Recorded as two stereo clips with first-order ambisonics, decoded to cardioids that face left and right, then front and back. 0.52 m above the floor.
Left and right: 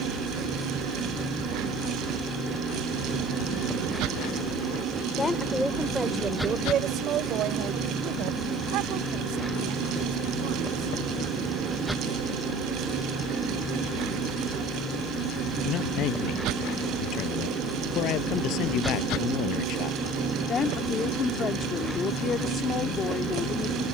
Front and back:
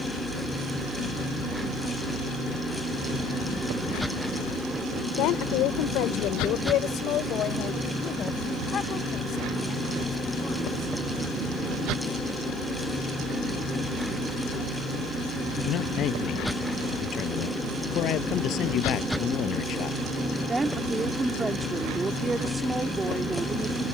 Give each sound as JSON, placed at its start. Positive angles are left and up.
{"t": 5.2, "sound": "a woman speaking", "azimuth_deg": 20}
{"t": 15.7, "sound": "a man speaking", "azimuth_deg": 50}
{"t": 20.5, "sound": "a woman speaking", "azimuth_deg": 115}